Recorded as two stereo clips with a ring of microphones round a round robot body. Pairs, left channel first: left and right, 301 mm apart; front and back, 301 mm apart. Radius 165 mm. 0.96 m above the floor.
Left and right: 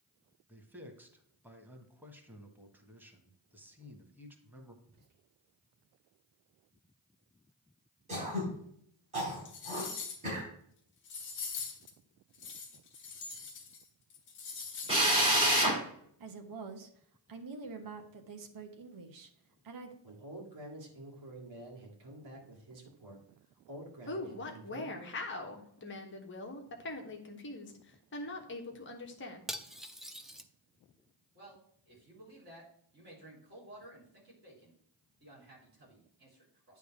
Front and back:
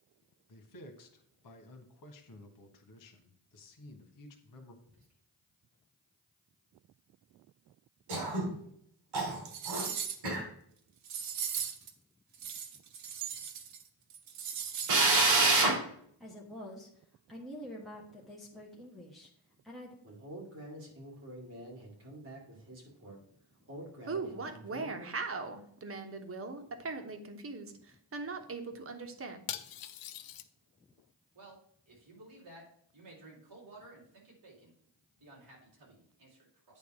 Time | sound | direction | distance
0.5 | a man speaking | 5° right | 1.6 m
4.8 | whispering | 125° right | 3.5 m
8.1 | throat clearing | 160° right | 3.5 m
9.4 | cutlery clinking | 150° left | 1.0 m
14.9 | a drill | 165° right | 2.5 m
16.2 | a woman speaking | 90° right | 1.2 m
20.0 | a man speaking | 125° right | 2.5 m
24.1 | a woman speaking | 140° left | 1.2 m
29.5 | cutlery clinking | straight ahead | 0.7 m
31.4 | a man speaking | 150° right | 3.5 m